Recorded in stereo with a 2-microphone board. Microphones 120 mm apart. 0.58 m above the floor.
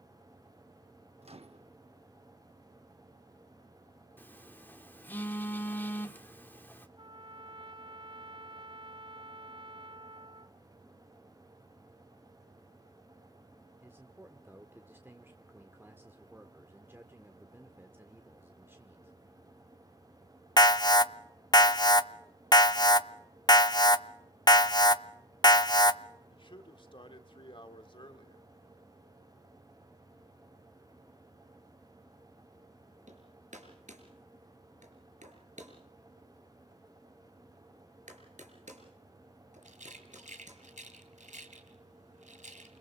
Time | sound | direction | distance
1.2 | a microwave | 55° right (ahead or behind) | 0.8 m
4.2 | a phone buzzing | 15° left (ahead or behind) | 1.7 m
7.0 | a trumpet | 40° right (ahead or behind) | 0.8 m
13.8 | a man speaking | 20° right (ahead or behind) | 1.6 m
20.6 | an alarm | 35° left (ahead or behind) | 0.6 m
26.3 | a man speaking | 40° left (ahead or behind) | 1.9 m
33.1 | hammering | 80° right | 4.5 m
39.6 | a rattle | 85° right | 1.9 m